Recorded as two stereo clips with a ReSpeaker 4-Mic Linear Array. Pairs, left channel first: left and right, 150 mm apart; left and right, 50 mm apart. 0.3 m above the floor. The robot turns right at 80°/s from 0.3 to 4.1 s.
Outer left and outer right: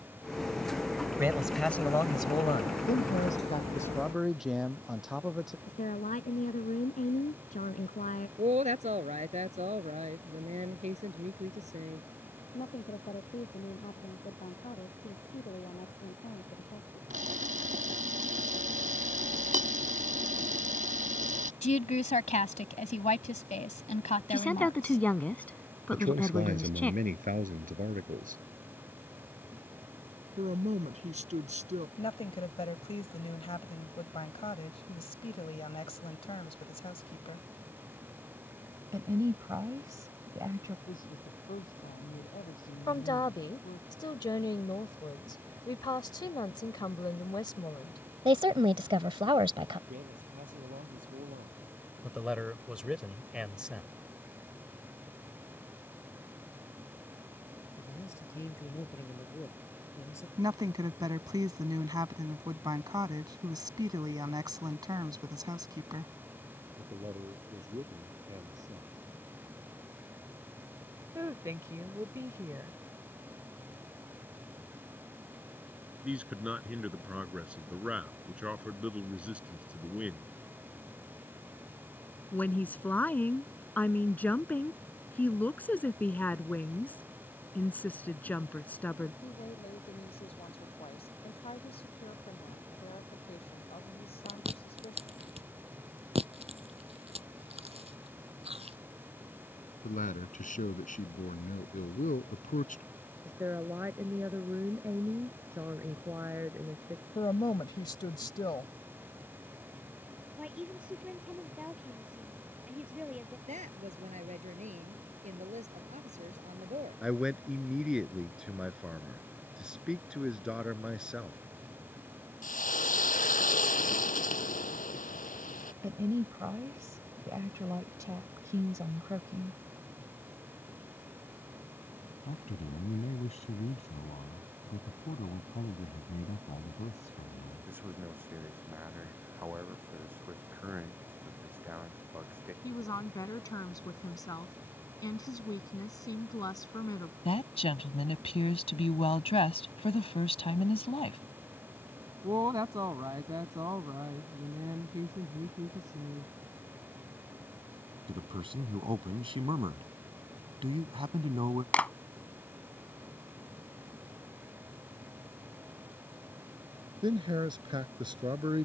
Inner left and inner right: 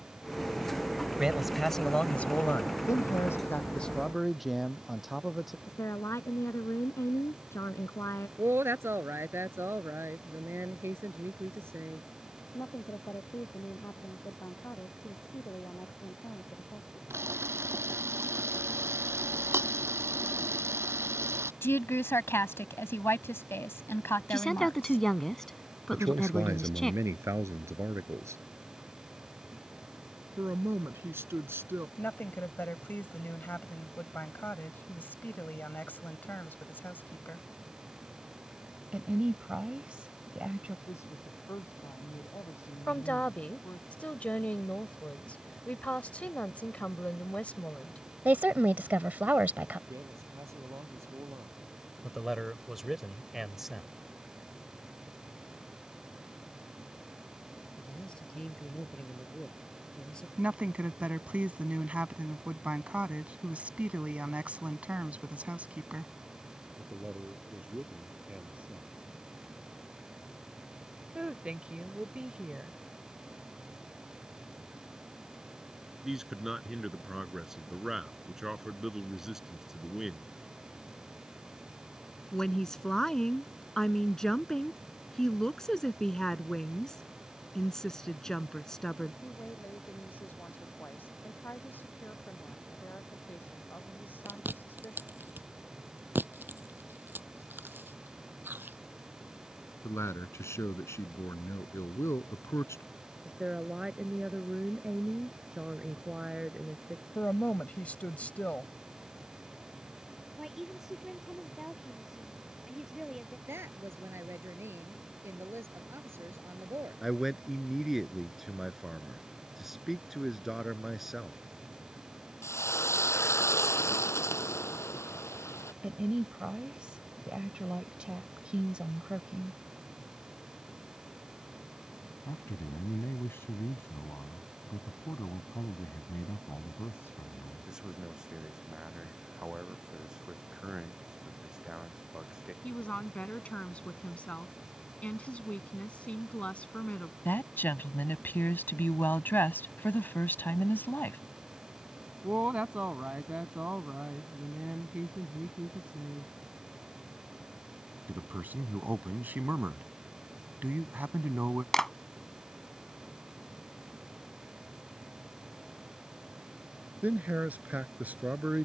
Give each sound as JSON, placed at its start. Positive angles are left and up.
{"t": 1.2, "sound": "a man speaking", "azimuth_deg": -30}
{"t": 2.9, "sound": "a man speaking", "azimuth_deg": 85}
{"t": 5.7, "sound": "a woman speaking", "side_deg": 70}
{"t": 8.4, "sound": "a woman speaking", "side_deg": -55}
{"t": 12.5, "sound": "a woman speaking", "side_deg": 45}
{"t": 17.1, "sound": "a camera shutter", "side_deg": -60}
{"t": 21.6, "sound": "a woman speaking", "side_deg": 55}
{"t": 24.3, "sound": "a woman speaking", "side_deg": 10}
{"t": 25.9, "sound": "a man speaking", "side_deg": -75}
{"t": 30.4, "sound": "a woman speaking", "side_deg": -55}
{"t": 32.0, "sound": "a woman speaking", "side_deg": 40}
{"t": 38.9, "sound": "a woman speaking", "side_deg": -25}
{"t": 40.9, "sound": "a woman speaking", "side_deg": 70}
{"t": 42.9, "sound": "a woman speaking", "side_deg": 30}
{"t": 48.2, "sound": "a woman speaking", "side_deg": -35}
{"t": 49.9, "sound": "a man speaking", "side_deg": -75}
{"t": 52.0, "sound": "a man speaking", "side_deg": -5}
{"t": 57.8, "sound": "a man speaking", "side_deg": 20}
{"t": 60.4, "sound": "a woman speaking", "side_deg": -30}
{"t": 66.8, "sound": "a man speaking", "side_deg": -25}
{"t": 71.2, "sound": "a woman speaking", "side_deg": -20}
{"t": 76.0, "sound": "a man speaking", "side_deg": -10}
{"t": 82.3, "sound": "a woman speaking", "side_deg": 10}
{"t": 89.2, "sound": "a woman speaking", "side_deg": 40}
{"t": 94.2, "sound": "chewing", "side_deg": -45}
{"t": 99.8, "sound": "a man speaking", "side_deg": 70}
{"t": 103.2, "sound": "a woman speaking", "side_deg": -20}
{"t": 107.2, "sound": "a woman speaking", "side_deg": 30}
{"t": 110.4, "sound": "a woman speaking", "side_deg": -10}
{"t": 113.5, "sound": "a woman speaking", "side_deg": -55}
{"t": 117.0, "sound": "a man speaking", "side_deg": -5}
{"t": 122.4, "sound": "frying", "side_deg": 70}
{"t": 125.8, "sound": "a woman speaking", "side_deg": -20}
{"t": 132.2, "sound": "a man speaking", "side_deg": 55}
{"t": 137.7, "sound": "a man speaking", "side_deg": -15}
{"t": 142.6, "sound": "a woman speaking", "side_deg": 25}
{"t": 147.2, "sound": "a woman speaking", "side_deg": 45}
{"t": 152.2, "sound": "a woman speaking", "side_deg": -25}
{"t": 158.1, "sound": "a man speaking", "side_deg": -40}
{"t": 161.7, "sound": "a clap", "side_deg": 10}
{"t": 167.0, "sound": "a man speaking", "side_deg": -35}